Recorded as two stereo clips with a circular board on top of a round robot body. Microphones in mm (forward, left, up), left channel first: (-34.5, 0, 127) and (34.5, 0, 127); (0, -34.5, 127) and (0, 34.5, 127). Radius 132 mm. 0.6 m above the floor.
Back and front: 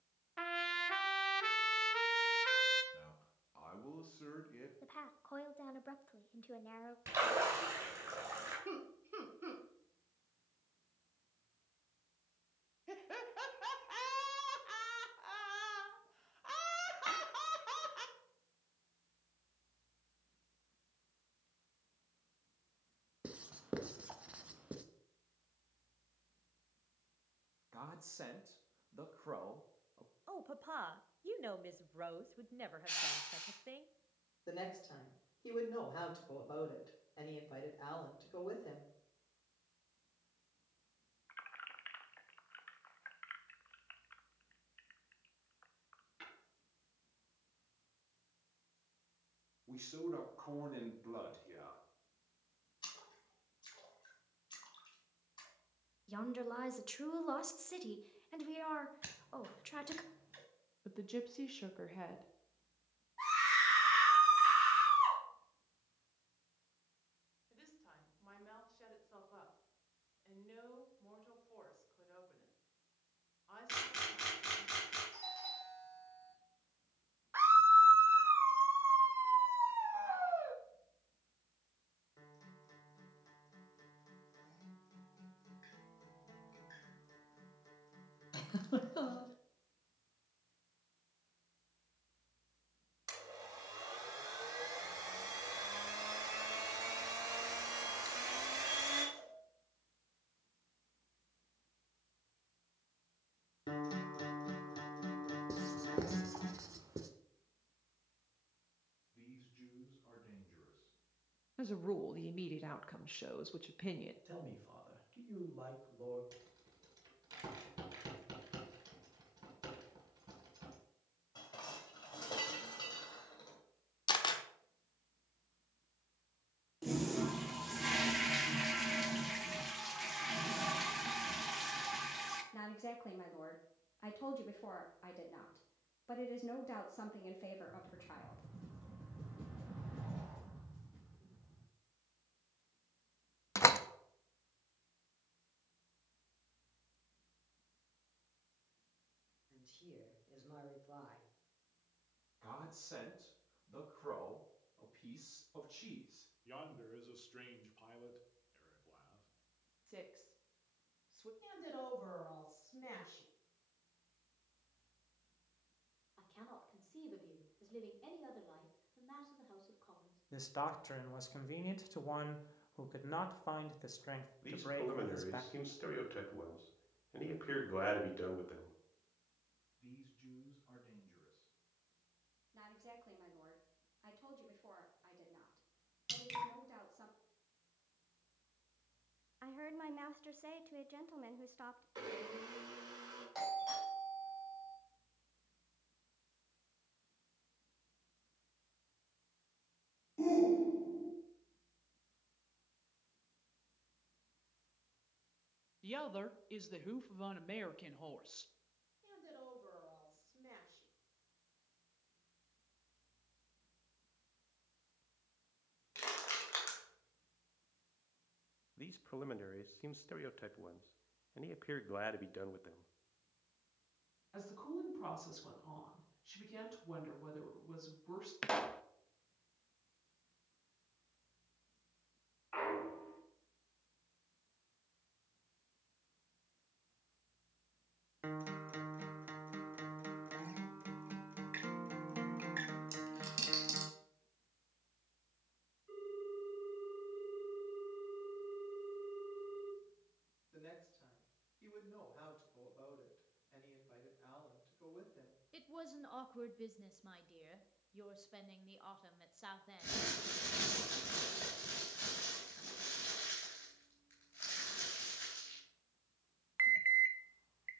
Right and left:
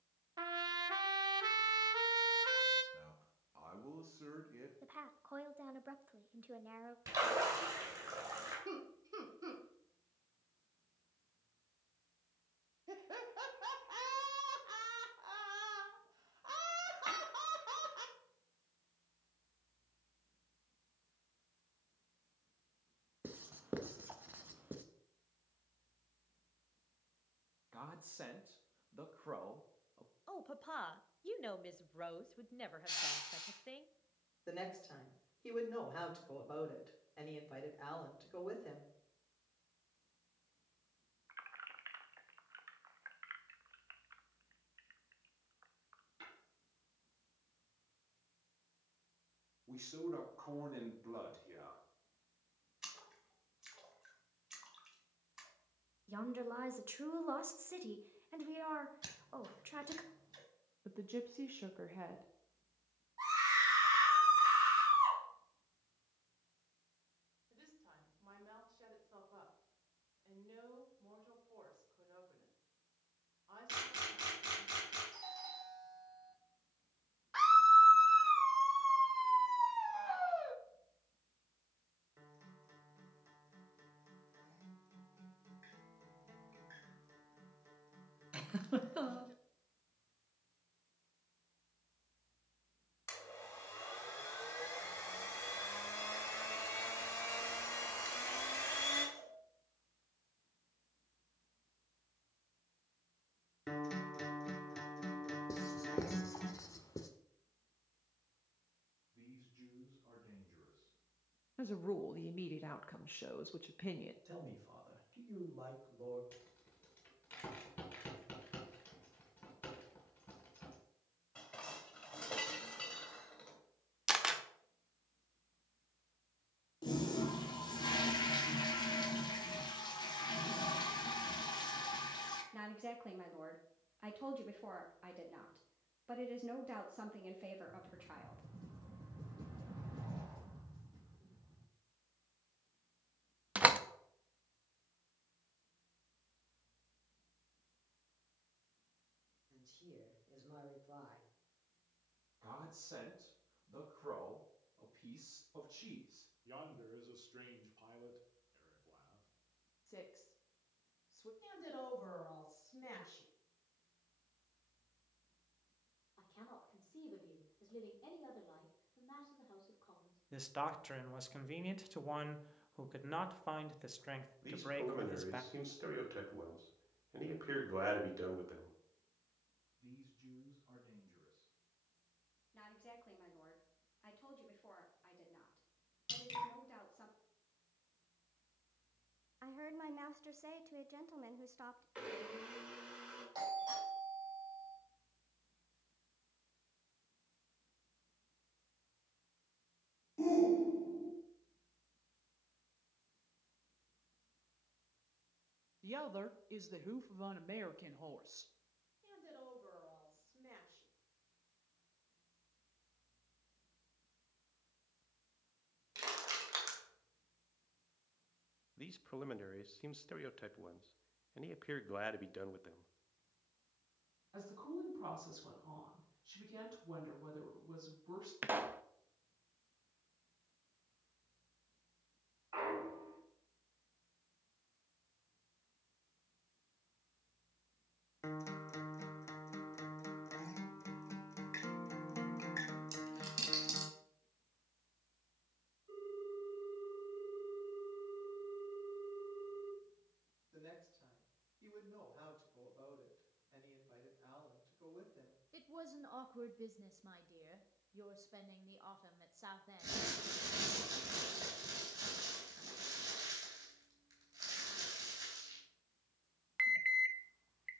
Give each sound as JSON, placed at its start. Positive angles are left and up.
{"t": 0.4, "sound": "a trumpet", "azimuth_deg": 95, "distance_m": 0.9}
{"t": 2.9, "sound": "a man speaking", "azimuth_deg": 120, "distance_m": 1.3}
{"t": 4.8, "sound": "a woman speaking", "azimuth_deg": 135, "distance_m": 0.8}
{"t": 7.1, "sound": "a splash", "azimuth_deg": 55, "distance_m": 3.5}
{"t": 8.7, "sound": "laughter", "azimuth_deg": 60, "distance_m": 1.8}
{"t": 12.9, "sound": "laughter", "azimuth_deg": 95, "distance_m": 1.5}
{"t": 17.1, "sound": "tapping", "azimuth_deg": 65, "distance_m": 3.5}
{"t": 23.2, "sound": "writing", "azimuth_deg": 55, "distance_m": 1.0}
{"t": 27.7, "sound": "a man speaking", "azimuth_deg": 35, "distance_m": 0.9}
{"t": 30.3, "sound": "a woman speaking", "azimuth_deg": -25, "distance_m": 0.6}
{"t": 32.9, "sound": "crushing", "azimuth_deg": -110, "distance_m": 1.9}
{"t": 34.5, "sound": "a woman speaking", "azimuth_deg": -165, "distance_m": 2.0}
{"t": 41.3, "sound": "keys jangling", "azimuth_deg": 125, "distance_m": 0.8}
{"t": 46.2, "sound": "tapping", "azimuth_deg": 90, "distance_m": 5.0}
{"t": 49.7, "sound": "a man speaking", "azimuth_deg": 45, "distance_m": 2.0}
{"t": 52.8, "sound": "a splash", "azimuth_deg": 170, "distance_m": 2.0}
{"t": 56.1, "sound": "a woman speaking", "azimuth_deg": 100, "distance_m": 1.3}
{"t": 59.0, "sound": "scissors", "azimuth_deg": 65, "distance_m": 1.0}
{"t": 60.9, "sound": "a woman speaking", "azimuth_deg": 100, "distance_m": 0.9}
{"t": 63.2, "sound": "a scream", "azimuth_deg": 100, "distance_m": 5.5}
{"t": 67.5, "sound": "a woman speaking", "azimuth_deg": 95, "distance_m": 2.5}
{"t": 73.7, "sound": "a camera shutter", "azimuth_deg": 100, "distance_m": 3.5}
{"t": 75.1, "sound": "a doorbell", "azimuth_deg": 110, "distance_m": 5.0}
{"t": 77.3, "sound": "a scream", "azimuth_deg": 0, "distance_m": 1.3}
{"t": 82.2, "sound": "a guitar", "azimuth_deg": 140, "distance_m": 2.0}
{"t": 88.3, "sound": "a giggle", "azimuth_deg": 165, "distance_m": 0.8}
{"t": 93.1, "sound": "a blender", "azimuth_deg": -40, "distance_m": 2.5}
{"t": 99.2, "sound": "a cowbell", "azimuth_deg": 130, "distance_m": 3.5}
{"t": 103.7, "sound": "a guitar", "azimuth_deg": -175, "distance_m": 1.9}
{"t": 105.5, "sound": "writing", "azimuth_deg": -45, "distance_m": 0.6}
{"t": 109.1, "sound": "a man speaking", "azimuth_deg": 115, "distance_m": 3.5}
{"t": 111.6, "sound": "a woman speaking", "azimuth_deg": -120, "distance_m": 0.7}
{"t": 114.2, "sound": "a man speaking", "azimuth_deg": 60, "distance_m": 3.5}
{"t": 116.3, "sound": "a rattle", "azimuth_deg": -25, "distance_m": 2.5}
{"t": 121.3, "sound": "dishes clattering", "azimuth_deg": -165, "distance_m": 2.0}
{"t": 124.1, "sound": "a camera shutter", "azimuth_deg": 170, "distance_m": 0.7}
{"t": 126.8, "sound": "a toilet flushing", "azimuth_deg": -90, "distance_m": 1.1}
{"t": 132.5, "sound": "a woman speaking", "azimuth_deg": 150, "distance_m": 1.3}
{"t": 137.7, "sound": "a rattle", "azimuth_deg": 80, "distance_m": 5.5}
{"t": 143.6, "sound": "a door slam", "azimuth_deg": 155, "distance_m": 0.8}
{"t": 149.5, "sound": "a man speaking", "azimuth_deg": 75, "distance_m": 3.0}
{"t": 152.4, "sound": "a man speaking", "azimuth_deg": 90, "distance_m": 5.0}
{"t": 156.4, "sound": "a man speaking", "azimuth_deg": 95, "distance_m": 1.8}
{"t": 159.9, "sound": "a woman speaking", "azimuth_deg": -65, "distance_m": 1.2}
{"t": 161.4, "sound": "a woman speaking", "azimuth_deg": -130, "distance_m": 3.0}
{"t": 166.2, "sound": "a woman speaking", "azimuth_deg": -100, "distance_m": 2.5}
{"t": 170.3, "sound": "a man speaking", "azimuth_deg": 175, "distance_m": 1.1}
{"t": 174.4, "sound": "a man speaking", "azimuth_deg": 125, "distance_m": 3.0}
{"t": 179.8, "sound": "a man speaking", "azimuth_deg": 105, "distance_m": 6.0}
{"t": 182.5, "sound": "a woman speaking", "azimuth_deg": -25, "distance_m": 1.8}
{"t": 186.1, "sound": "dripping", "azimuth_deg": -90, "distance_m": 1.2}
{"t": 189.4, "sound": "a woman speaking", "azimuth_deg": 55, "distance_m": 0.8}
{"t": 191.9, "sound": "a blender", "azimuth_deg": 20, "distance_m": 2.5}
{"t": 193.3, "sound": "a doorbell", "azimuth_deg": 85, "distance_m": 5.0}
{"t": 200.2, "sound": "a shout", "azimuth_deg": -135, "distance_m": 2.5}
{"t": 205.8, "sound": "a woman speaking", "azimuth_deg": 105, "distance_m": 0.8}
{"t": 209.0, "sound": "a woman speaking", "azimuth_deg": 40, "distance_m": 2.5}
{"t": 215.9, "sound": "crushing", "azimuth_deg": 125, "distance_m": 2.0}
{"t": 218.8, "sound": "a man speaking", "azimuth_deg": -160, "distance_m": 0.6}
{"t": 224.3, "sound": "a woman speaking", "azimuth_deg": 90, "distance_m": 5.0}
{"t": 228.4, "sound": "a pop", "azimuth_deg": 115, "distance_m": 0.7}
{"t": 232.5, "sound": "a clunk", "azimuth_deg": 110, "distance_m": 2.5}
{"t": 238.2, "sound": "a guitar", "azimuth_deg": -55, "distance_m": 0.9}
{"t": 242.9, "sound": "a dropped coin", "azimuth_deg": 50, "distance_m": 1.4}
{"t": 245.9, "sound": "a ringtone", "azimuth_deg": 80, "distance_m": 6.0}
{"t": 250.5, "sound": "a woman speaking", "azimuth_deg": 105, "distance_m": 5.5}
{"t": 255.5, "sound": "a woman speaking", "azimuth_deg": 80, "distance_m": 0.8}
{"t": 259.8, "sound": "crumpling", "azimuth_deg": 115, "distance_m": 3.5}
{"t": 266.6, "sound": "an alarm", "azimuth_deg": 15, "distance_m": 1.3}